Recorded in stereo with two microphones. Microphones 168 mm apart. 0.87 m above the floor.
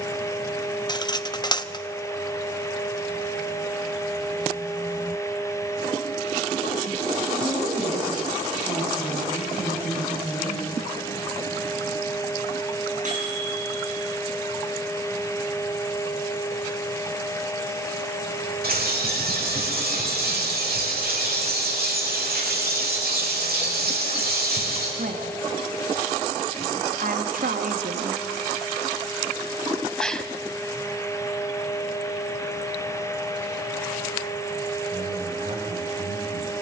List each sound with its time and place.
0.9 s cutlery clinking: 25° left (ahead or behind), 0.6 m
7.3 s a woman speaking: 5° right (ahead or behind), 7 m
13.1 s a microwave: 50° right (ahead or behind), 9 m
18.6 s a bird: 75° right (ahead or behind), 5.5 m
25.0 s a woman speaking: 60° right (ahead or behind), 1.7 m
30.0 s a gasp: 5° left (ahead or behind), 0.8 m
34.9 s a man speaking: 45° right (ahead or behind), 4.5 m